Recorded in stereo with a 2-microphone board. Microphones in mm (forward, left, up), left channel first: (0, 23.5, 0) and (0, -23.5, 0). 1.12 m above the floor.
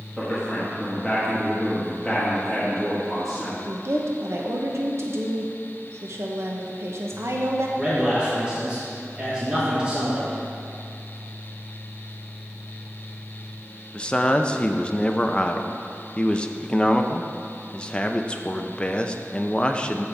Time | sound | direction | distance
0.2 | a man speaking | 5° left (ahead or behind) | 1.6 m
3.6 | a woman speaking | 65° right (ahead or behind) | 0.9 m
7.8 | a man speaking | 20° right (ahead or behind) | 1.6 m
13.9 | a man speaking | 20° left (ahead or behind) | 0.5 m